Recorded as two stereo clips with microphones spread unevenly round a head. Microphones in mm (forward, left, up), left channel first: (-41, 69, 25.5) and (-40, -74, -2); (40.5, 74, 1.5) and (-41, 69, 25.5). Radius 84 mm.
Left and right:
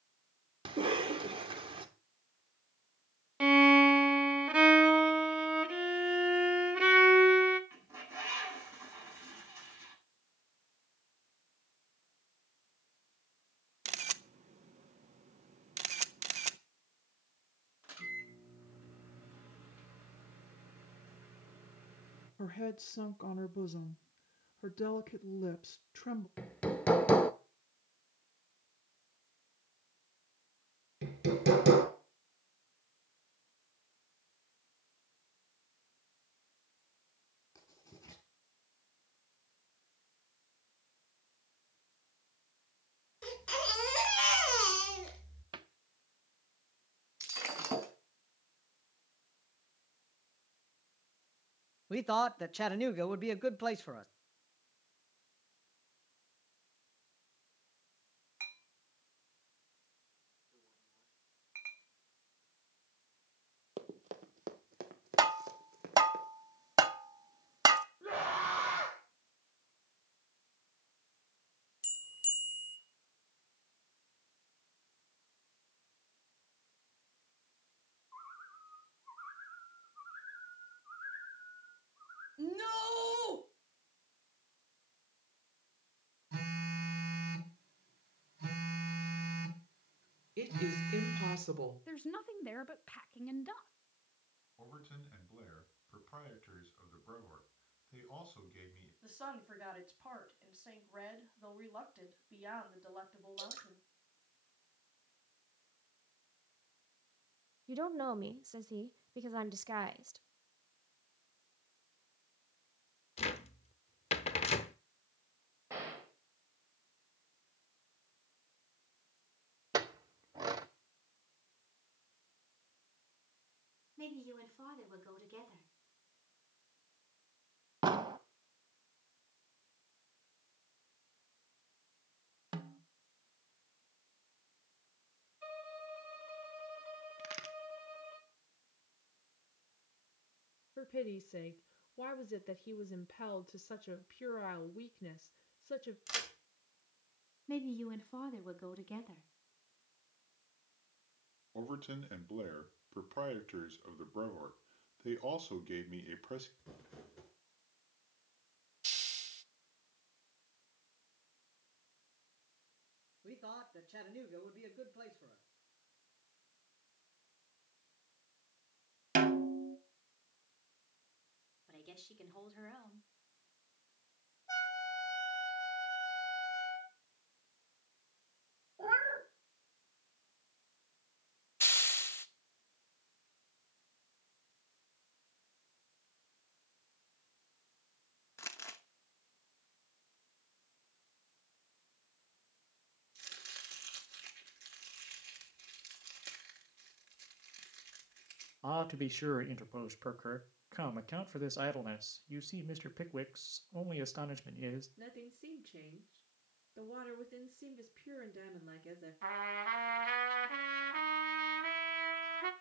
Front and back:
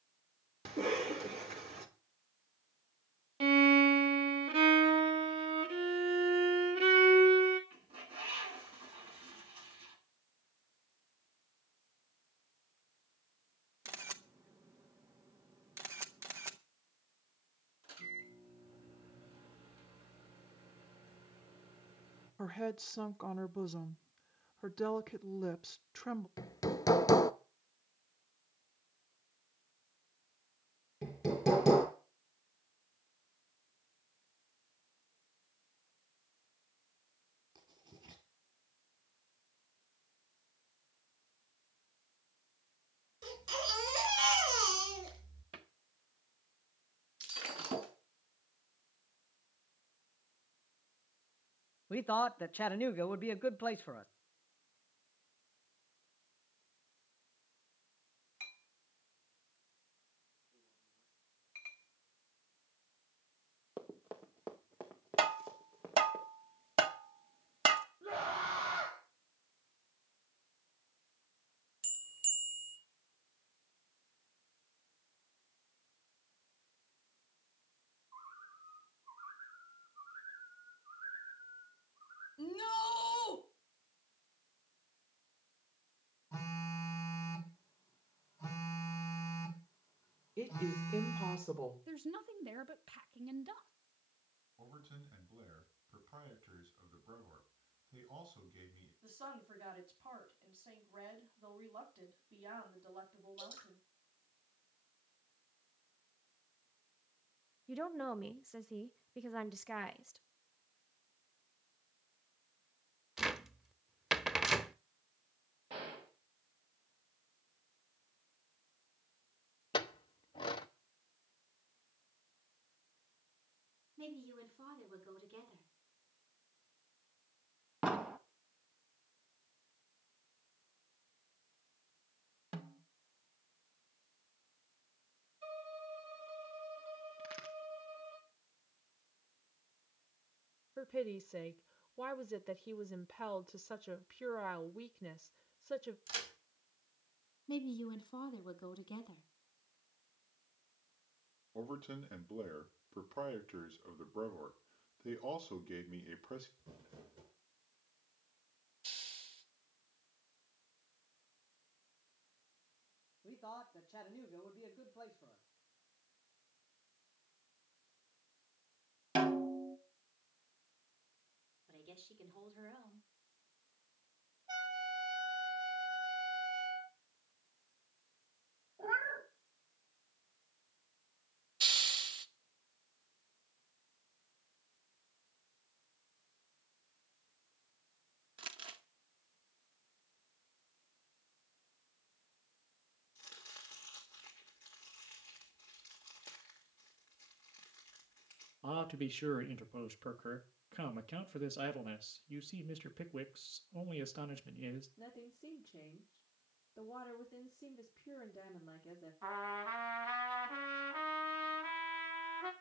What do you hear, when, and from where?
0.7 s a cough: 140° right, 3 m
3.4 s a violin: 170° right, 1.7 m
7.7 s a bird: 160° right, 8.5 m
13.8 s a camera shutter: 100° right, 0.6 m
17.8 s a microwave: 170° right, 10 m
22.4 s a woman speaking: 75° left, 0.7 m
26.4 s hammering: 40° left, 0.7 m
31.0 s hammering: 90° right, 6 m
37.5 s writing: 160° left, 8.5 m
43.2 s a baby crying: 170° left, 6.5 m
45.5 s a cupboard door: 150° right, 1.0 m
47.2 s breaking glass: 160° right, 4 m
51.9 s a man speaking: 15° right, 0.7 m
58.4 s a clink: 165° right, 2.5 m
63.8 s running footsteps: 125° right, 1.3 m; by 66.2 s 100° right, 3 m
65.2 s tapping: 155° right, 1.2 m
68.0 s a scream: 170° right, 4.5 m
71.8 s a bell: 155° left, 2.5 m
78.1 s a bird: 175° left, 7 m
82.4 s a shout: 20° right, 2.0 m
86.3 s a phone buzzing: 80° right, 4 m
90.4 s a woman speaking: 95° right, 3 m
91.9 s a woman speaking: 175° left, 1.2 m
94.6 s a man speaking: 170° left, 9 m
99.0 s a woman speaking: 170° right, 6.5 m
103.4 s dripping: 115° right, 3 m
107.7 s a woman speaking: 70° right, 0.8 m
113.2 s a cupboard door: 115° left, 0.9 m
115.7 s a gunshot: 160° right, 5.5 m
119.7 s a clink: 25° right, 0.7 m
124.0 s a woman speaking: 160° right, 9.5 m
127.8 s an explosion: 140° right, 0.9 m
132.5 s a snare drum: 150° right, 1.6 m
135.4 s a violin: 170° right, 4.5 m
137.2 s a crack: 125° right, 1.5 m
140.8 s a woman speaking: 105° left, 0.9 m
146.1 s a crack: 175° right, 4 m
147.5 s a woman speaking: 5° left, 1.8 m
151.6 s a man speaking: 125° right, 2.5 m
156.6 s crumpling: 175° left, 7 m
158.8 s a hiss: 130° right, 0.7 m
163.2 s a man speaking: 75° right, 2.5 m
169.2 s a snare drum: 110° right, 2.5 m
171.7 s a woman speaking: straight behind, 4 m
174.5 s a trumpet: 160° left, 7 m
178.8 s a cat meowing: 150° right, 1.6 m
181.6 s a hiss: 170° left, 0.9 m
188.4 s crumpling: 165° left, 1.5 m
193.2 s chopping: 75° right, 2.5 m
198.6 s a man speaking: 155° right, 1.7 m
205.0 s a woman speaking: 75° right, 2.5 m
209.2 s a trumpet: 110° right, 2.5 m